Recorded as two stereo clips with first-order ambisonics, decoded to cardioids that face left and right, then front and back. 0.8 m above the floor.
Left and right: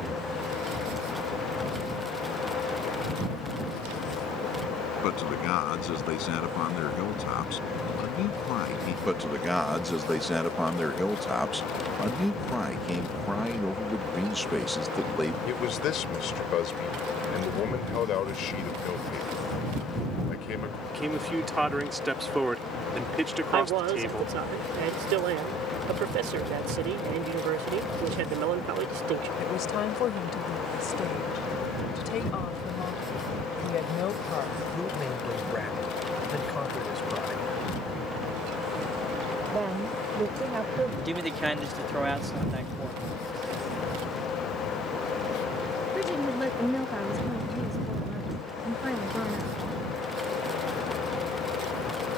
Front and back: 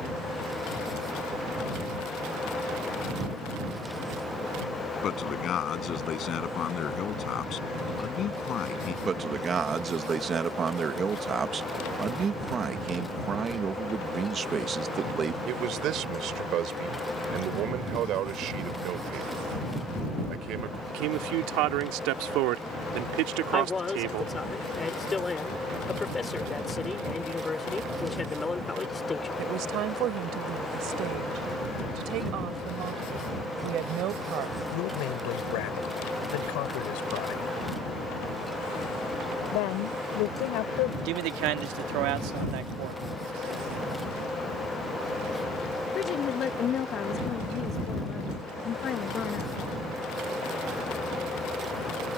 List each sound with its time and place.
5.0 s a man speaking: 55° left
9.1 s a man speaking: 170° left
15.5 s a man speaking: 135° left
20.9 s a man speaking: 175° right
23.5 s a man speaking: 75° right
29.4 s a woman speaking: 140° left
34.7 s a man speaking: 15° left
39.5 s a woman speaking: 15° right
41.0 s a man speaking: 175° right
46.0 s a woman speaking: 5° left